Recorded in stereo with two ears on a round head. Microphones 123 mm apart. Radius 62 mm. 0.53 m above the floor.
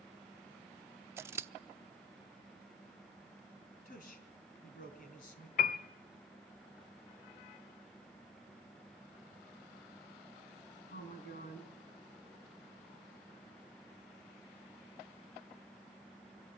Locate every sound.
1.2 s scissors: 20° right (ahead or behind), 0.6 m
3.9 s a man speaking: 70° left (ahead or behind), 4.5 m
5.6 s a piano: 70° left (ahead or behind), 1.1 m
10.9 s a woman speaking: 65° left (ahead or behind), 5 m